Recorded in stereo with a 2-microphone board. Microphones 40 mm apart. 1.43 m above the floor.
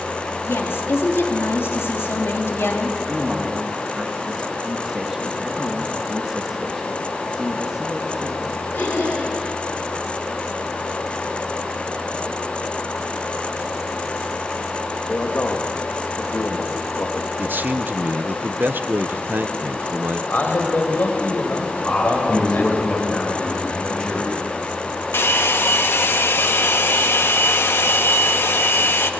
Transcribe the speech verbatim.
Yes, isn't it nice to see so many together? Hmm, after the police station at home makes it special. See the scenery different. They are gone. The broom is gone. It seemed to me that the best way to thank him for my 아들도 알아? visit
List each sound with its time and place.
0.4 s a woman speaking: 75° left (ahead or behind), 3 m
3.1 s a man speaking: 10° right (ahead or behind), 2.5 m
8.7 s laughter: 75° left (ahead or behind), 10 m
15.1 s a man speaking: 55° left (ahead or behind), 2.5 m
17.4 s a man speaking: 50° right (ahead or behind), 1.0 m
20.3 s a man speaking: 50° left (ahead or behind), 5.5 m
21.8 s a man speaking: 35° left (ahead or behind), 7 m
25.1 s a hair dryer: 70° left (ahead or behind), 1.3 m